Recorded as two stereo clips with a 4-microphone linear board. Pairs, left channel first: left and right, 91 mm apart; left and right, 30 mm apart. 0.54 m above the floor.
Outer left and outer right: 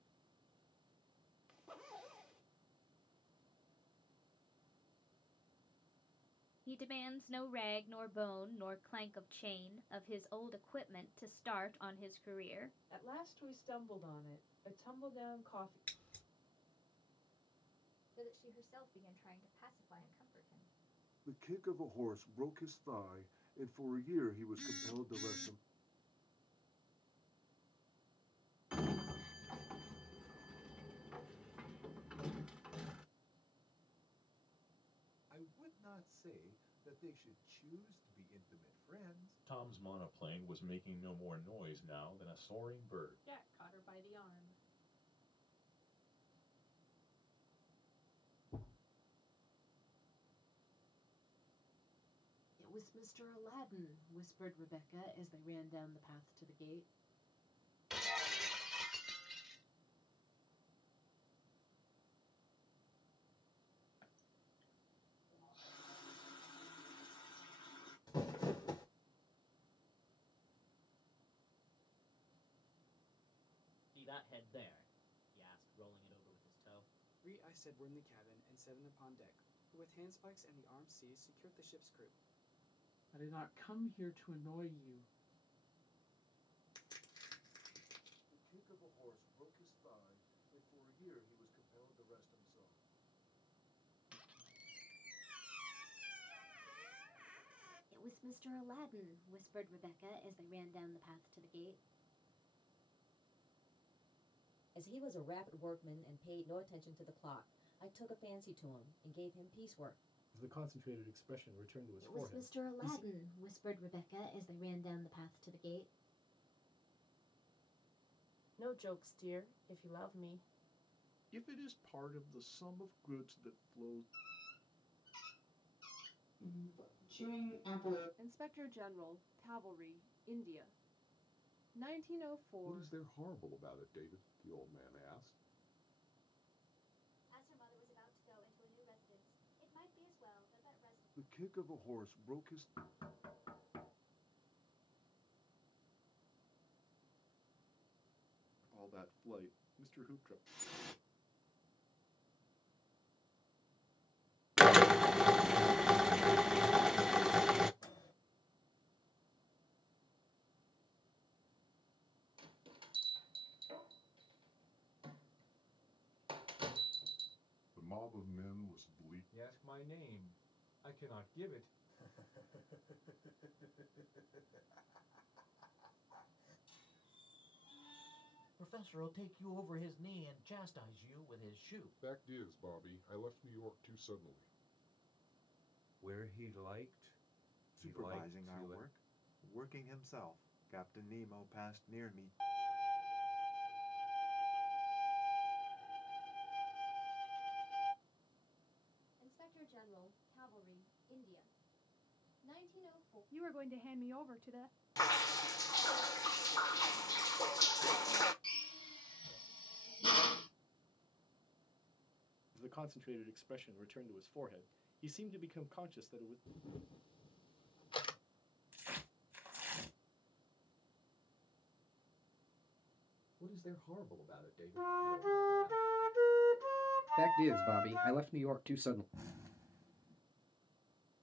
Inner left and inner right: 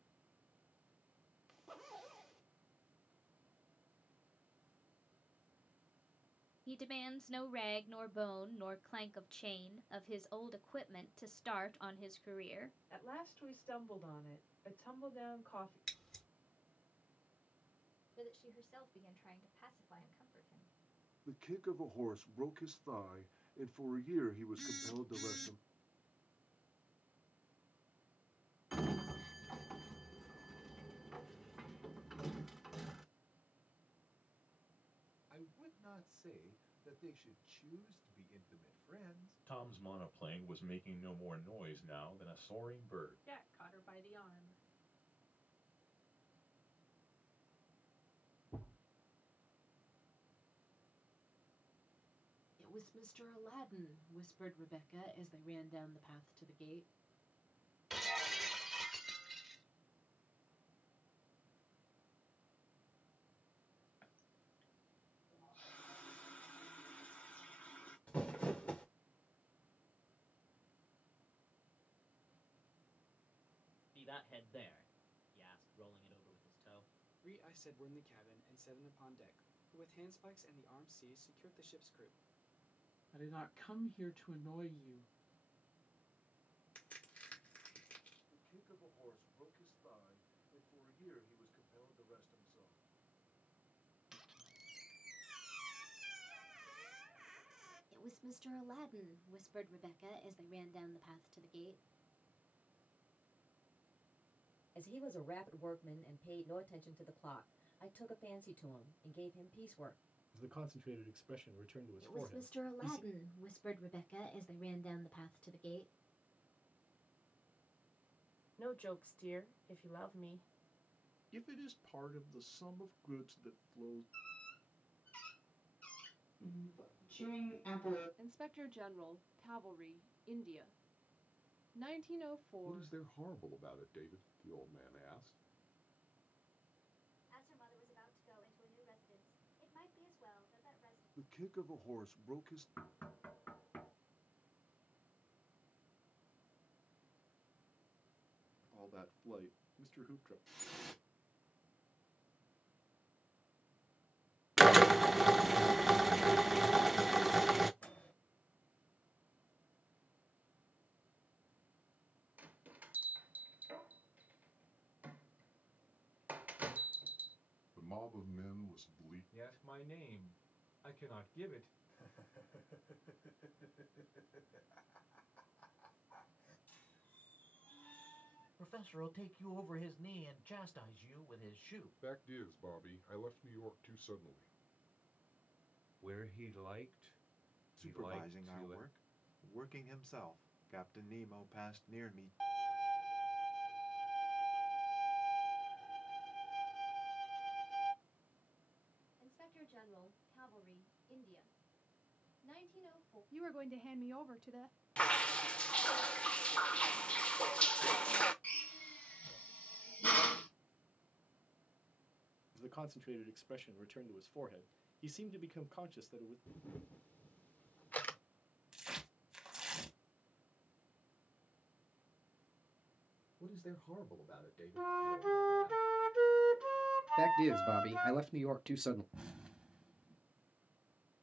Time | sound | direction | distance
1.5 | a zipper | 10° right (ahead or behind) | 1.0 m
6.7 | a woman speaking | 20° left (ahead or behind) | 0.6 m
12.9 | a woman speaking | 65° left (ahead or behind) | 2.5 m
15.9 | scissors | 20° left (ahead or behind) | 2 m
18.2 | a woman speaking | 40° left (ahead or behind) | 2 m
21.3 | a man speaking | 30° right (ahead or behind) | 0.8 m
24.6 | a phone buzzing | 10° left (ahead or behind) | 0.9 m
28.7 | a sliding door | 10° right (ahead or behind) | 0.7 m
35.3 | a man speaking | 35° right (ahead or behind) | 1.1 m
39.5 | a man speaking | 65° left (ahead or behind) | 2.5 m
43.3 | a woman speaking | 75° left (ahead or behind) | 2.5 m
48.5 | a thud | 85° left | 3 m
52.6 | a woman speaking | 35° left (ahead or behind) | 1.5 m
57.9 | breaking glass | 5° right (ahead or behind) | 1.2 m
64.0 | a running tap | 60° left (ahead or behind) | 1.7 m
68.1 | crumpling | 50° left (ahead or behind) | 1.8 m
74.0 | a man speaking | 50° left (ahead or behind) | 2.5 m
77.2 | a man speaking | 30° left (ahead or behind) | 1.4 m
83.1 | a woman speaking | 30° left (ahead or behind) | 1.2 m
86.8 | a crack | 55° left (ahead or behind) | 2.5 m
88.3 | a man speaking | 60° left (ahead or behind) | 3.5 m
94.1 | a squeak | 15° right (ahead or behind) | 0.7 m
97.9 | a woman speaking | 20° right (ahead or behind) | 1.0 m
104.8 | a woman speaking | 65° left (ahead or behind) | 2.5 m
110.3 | a man speaking | 35° right (ahead or behind) | 1.6 m
112.0 | a woman speaking | 50° left (ahead or behind) | 1.3 m
118.6 | a woman speaking | 55° left (ahead or behind) | 1.8 m
121.3 | a man speaking | 5° left (ahead or behind) | 0.9 m
124.1 | a squeak | 65° left (ahead or behind) | 3 m
126.4 | chewing | 70° left (ahead or behind) | 2.5 m
128.2 | a woman speaking | 30° right (ahead or behind) | 0.8 m
132.7 | a man speaking | 40° left (ahead or behind) | 0.8 m
137.3 | a woman speaking | 70° left (ahead or behind) | 3.5 m
141.2 | a man speaking | 15° left (ahead or behind) | 0.6 m
142.8 | knocking | 70° left (ahead or behind) | 3 m
148.6 | a man speaking | centre (ahead or behind) | 1.0 m
150.5 | dripping | 5° left (ahead or behind) | 1.3 m
154.6 | a drill | 5° right (ahead or behind) | 0.5 m
157.8 | a microwave | 50° left (ahead or behind) | 1.8 m
162.4 | a bell | 70° right (ahead or behind) | 0.5 m
167.8 | a man speaking | 25° left (ahead or behind) | 2.5 m
169.3 | a man speaking | 55° left (ahead or behind) | 2.5 m
171.9 | laughter | 60° left (ahead or behind) | 2 m
176.7 | a squeak | 75° left (ahead or behind) | 3 m
178.6 | a man speaking | 65° left (ahead or behind) | 2.5 m
182.0 | a man speaking | 60° left (ahead or behind) | 1.2 m
186.0 | a man speaking | 40° right (ahead or behind) | 1.1 m
187.8 | a man speaking | 30° left (ahead or behind) | 0.9 m
192.4 | a violin | 10° left (ahead or behind) | 0.8 m
199.2 | a woman speaking | 55° left (ahead or behind) | 3 m
203.3 | a woman speaking | 20° right (ahead or behind) | 0.7 m
205.0 | dripping | 40° left (ahead or behind) | 0.6 m
208.4 | a drill | 75° left (ahead or behind) | 3 m
212.6 | a man speaking | 10° right (ahead or behind) | 0.8 m
216.5 | a camera shutter | 65° left (ahead or behind) | 0.7 m
218.7 | tearing paper | 20° right (ahead or behind) | 0.7 m
223.4 | a man speaking | 60° left (ahead or behind) | 1.8 m
224.8 | a flute | 35° right (ahead or behind) | 1.0 m
227.2 | a man speaking | 20° right (ahead or behind) | 0.6 m
229.1 | an explosion | 35° right (ahead or behind) | 0.8 m